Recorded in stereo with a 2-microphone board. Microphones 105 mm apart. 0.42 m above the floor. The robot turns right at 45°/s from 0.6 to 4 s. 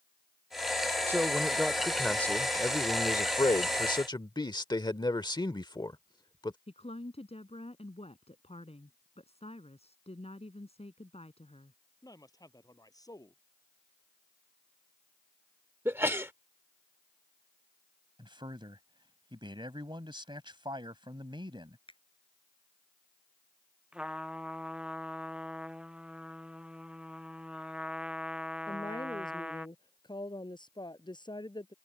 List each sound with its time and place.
1.1 s a man speaking: 30° right; by 6.6 s 100° left
6.7 s a woman speaking: 75° left (ahead or behind)
12.0 s a man speaking: 35° left (ahead or behind)
15.8 s a sneeze: 20° right (ahead or behind)
18.2 s a man speaking: 50° right (ahead or behind)
21.9 s a finger snap: 55° left (ahead or behind)
23.9 s a trumpet: 10° right (ahead or behind)
28.7 s a woman speaking: 45° left (ahead or behind)